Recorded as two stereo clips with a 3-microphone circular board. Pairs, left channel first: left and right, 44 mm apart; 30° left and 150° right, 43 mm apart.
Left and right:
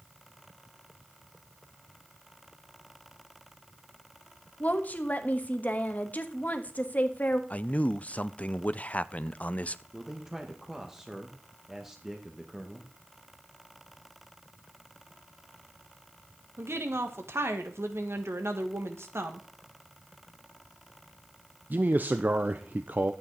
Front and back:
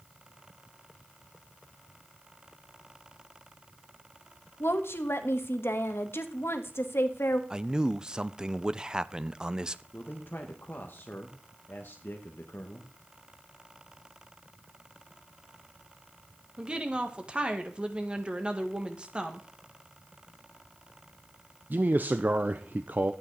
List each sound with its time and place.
4.6 s a woman speaking: 45° left, 1.3 m
7.5 s a man speaking: 140° left, 0.5 m
9.9 s a man speaking: 5° right, 1.4 m
16.6 s a woman speaking: 85° right, 1.6 m
21.7 s a man speaking: 120° right, 0.6 m